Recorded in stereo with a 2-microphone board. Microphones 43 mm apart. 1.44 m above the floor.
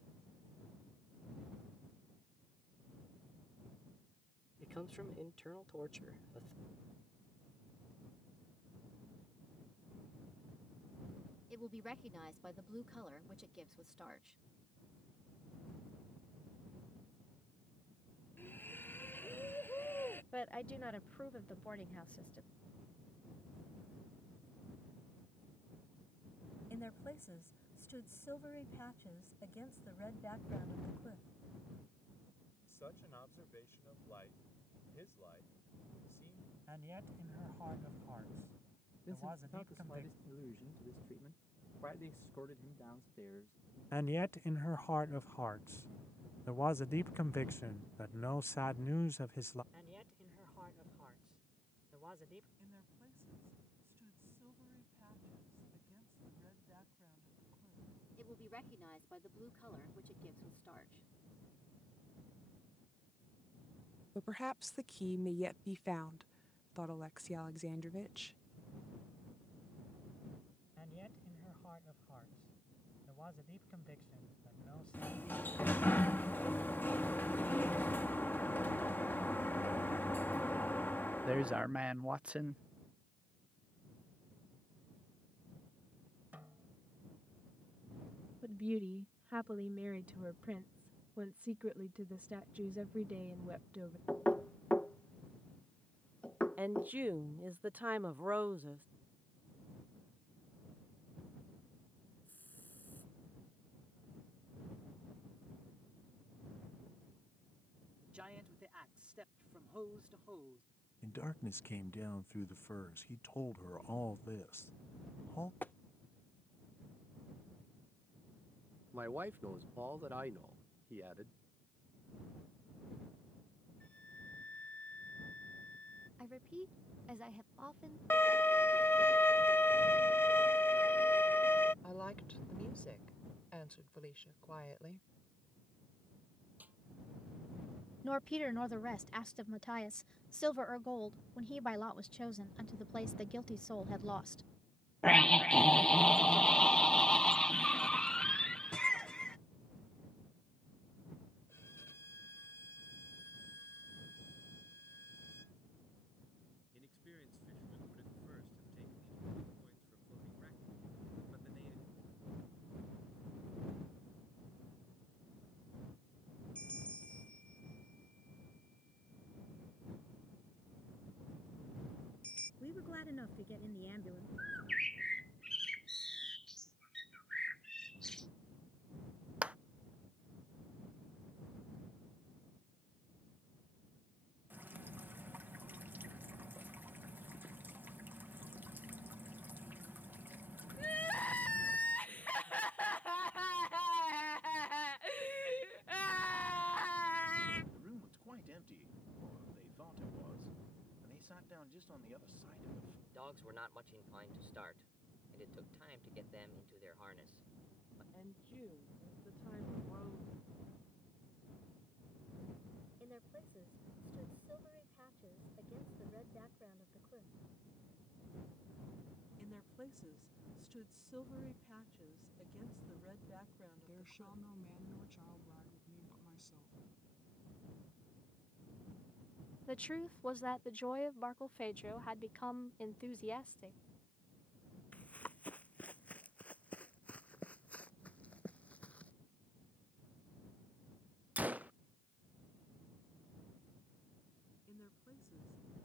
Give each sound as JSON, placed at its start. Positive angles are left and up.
{"t": 4.6, "sound": "a man speaking", "side_deg": 10}
{"t": 11.5, "sound": "a woman speaking", "side_deg": -10}
{"t": 18.4, "sound": "a splash", "side_deg": 50}
{"t": 20.3, "sound": "a woman speaking", "side_deg": 35}
{"t": 26.7, "sound": "a woman speaking", "side_deg": 65}
{"t": 32.7, "sound": "a man speaking", "side_deg": 75}
{"t": 36.7, "sound": "a man speaking", "side_deg": -75}
{"t": 39.1, "sound": "a man speaking", "side_deg": 80}
{"t": 43.9, "sound": "a man speaking", "side_deg": 70}
{"t": 49.7, "sound": "a man speaking", "side_deg": -20}
{"t": 52.6, "sound": "a woman speaking", "side_deg": -60}
{"t": 58.2, "sound": "a woman speaking", "side_deg": 35}
{"t": 64.2, "sound": "a woman speaking", "side_deg": 0}
{"t": 70.8, "sound": "a man speaking", "side_deg": 25}
{"t": 74.9, "sound": "a sliding door", "side_deg": 50}
{"t": 81.2, "sound": "a man speaking", "side_deg": -30}
{"t": 86.3, "sound": "a snare drum", "side_deg": -40}
{"t": 88.4, "sound": "a woman speaking", "side_deg": -35}
{"t": 94.1, "sound": "knocking", "side_deg": 30}
{"t": 96.6, "sound": "a woman speaking", "side_deg": -40}
{"t": 102.2, "sound": "a hiss", "side_deg": 45}
{"t": 108.0, "sound": "a man speaking", "side_deg": -30}
{"t": 111.0, "sound": "a man speaking", "side_deg": 60}
{"t": 115.6, "sound": "tapping", "side_deg": 45}
{"t": 118.9, "sound": "a man speaking", "side_deg": -50}
{"t": 123.8, "sound": "a flute", "side_deg": 35}
{"t": 126.2, "sound": "a woman speaking", "side_deg": -25}
{"t": 128.1, "sound": "a violin", "side_deg": 55}
{"t": 131.8, "sound": "a woman speaking", "side_deg": 25}
{"t": 136.6, "sound": "a snare drum", "side_deg": -40}
{"t": 138.0, "sound": "a woman speaking", "side_deg": 20}
{"t": 145.0, "sound": "a scream", "side_deg": 25}
{"t": 151.5, "sound": "a violin", "side_deg": 75}
{"t": 156.7, "sound": "a man speaking", "side_deg": -5}
{"t": 166.6, "sound": "a bell", "side_deg": 30}
{"t": 172.6, "sound": "a woman speaking", "side_deg": 55}
{"t": 174.4, "sound": "a bird", "side_deg": 15}
{"t": 179.4, "sound": "a clap", "side_deg": -30}
{"t": 184.5, "sound": "dripping", "side_deg": -50}
{"t": 190.8, "sound": "crying", "side_deg": 35}
{"t": 197.7, "sound": "a man speaking", "side_deg": -35}
{"t": 203.1, "sound": "a man speaking", "side_deg": -30}
{"t": 208.1, "sound": "a woman speaking", "side_deg": 40}
{"t": 213.0, "sound": "a woman speaking", "side_deg": -40}
{"t": 219.4, "sound": "a woman speaking", "side_deg": -10}
{"t": 223.8, "sound": "a woman speaking", "side_deg": 5}
{"t": 229.7, "sound": "a woman speaking", "side_deg": 30}
{"t": 234.9, "sound": "running footsteps", "side_deg": 35}
{"t": 241.4, "sound": "a gunshot", "side_deg": -40}
{"t": 244.7, "sound": "a woman speaking", "side_deg": 85}